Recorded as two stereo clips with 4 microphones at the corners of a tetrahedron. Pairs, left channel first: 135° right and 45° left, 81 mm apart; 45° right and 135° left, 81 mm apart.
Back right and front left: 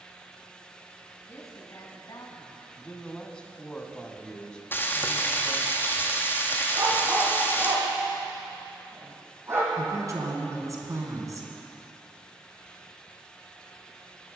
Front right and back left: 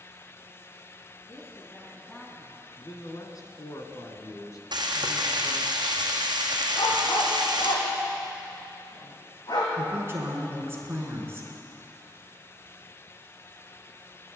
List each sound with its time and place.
1.3 s a woman speaking: 85° right, 2.5 m; by 2.6 s 150° right, 2.5 m
2.8 s a man speaking: 60° right, 1.6 m
4.7 s frying: 160° left, 1.7 m
6.8 s a dog barking: 10° right, 3 m
9.8 s a woman speaking: 85° left, 2.5 m